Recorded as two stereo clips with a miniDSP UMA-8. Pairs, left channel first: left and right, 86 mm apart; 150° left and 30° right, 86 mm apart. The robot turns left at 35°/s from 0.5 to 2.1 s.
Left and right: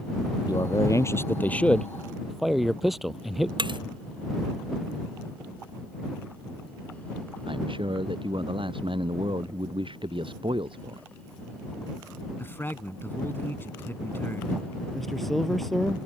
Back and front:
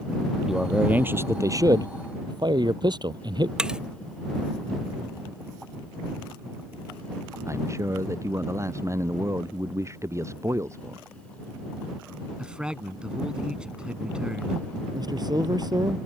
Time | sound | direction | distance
0.5 | a man speaking | 55° left | ?
3.6 | cutlery clinking | 110° right | ?
7.5 | a man speaking | 85° right | ?
12.4 | a man speaking | 45° left | ?
14.9 | a man speaking | straight ahead | ?